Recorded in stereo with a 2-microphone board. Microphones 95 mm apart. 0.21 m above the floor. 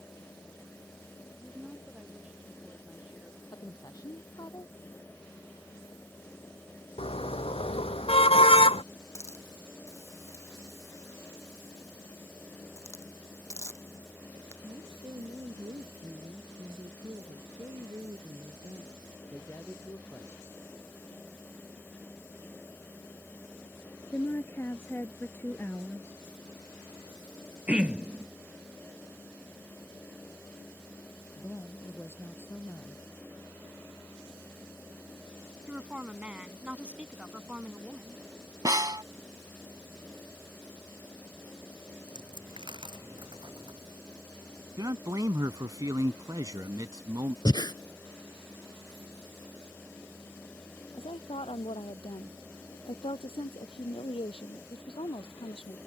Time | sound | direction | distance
1.4 | a woman speaking | 10° right (ahead or behind) | ?
3.5 | a woman speaking | 40° left (ahead or behind) | ?
7.0 | a car horn | 85° left | ?
9.2 | a hiss | 30° left (ahead or behind) | ?
14.6 | a woman speaking | 50° right (ahead or behind) | ?
19.3 | a man speaking | 25° left (ahead or behind) | ?
24.1 | a woman speaking | 25° left (ahead or behind) | ?
27.7 | throat clearing | 15° right (ahead or behind) | ?
31.3 | a woman speaking | 25° left (ahead or behind) | ?
35.7 | a woman speaking | 15° right (ahead or behind) | ?
38.6 | a snare drum | 45° right (ahead or behind) | ?
42.1 | a dropped coin | 55° right (ahead or behind) | ?
44.8 | a man speaking | 40° right (ahead or behind) | ?
47.5 | breathing | 50° left (ahead or behind) | ?
50.9 | a woman speaking | 70° left (ahead or behind) | ?